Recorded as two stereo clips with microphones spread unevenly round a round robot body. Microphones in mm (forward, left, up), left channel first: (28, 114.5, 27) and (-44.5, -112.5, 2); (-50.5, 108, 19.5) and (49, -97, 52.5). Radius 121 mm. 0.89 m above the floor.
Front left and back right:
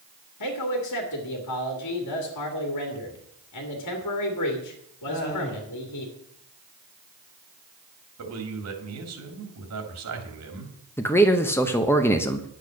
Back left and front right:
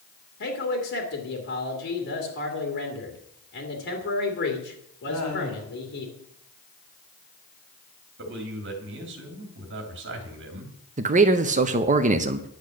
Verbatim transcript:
Heiko accepted the apology thus heartily rendered, and the temporary breach was uh, permanently healed. But will you let me assume, without reciting them? The greater the social organism,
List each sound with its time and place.
0.4 s a man speaking: 85° left, 2.5 m
5.1 s laughter: 120° left, 4.5 m
8.2 s a man speaking: 105° right, 3 m
11.0 s a man speaking: 10° right, 0.8 m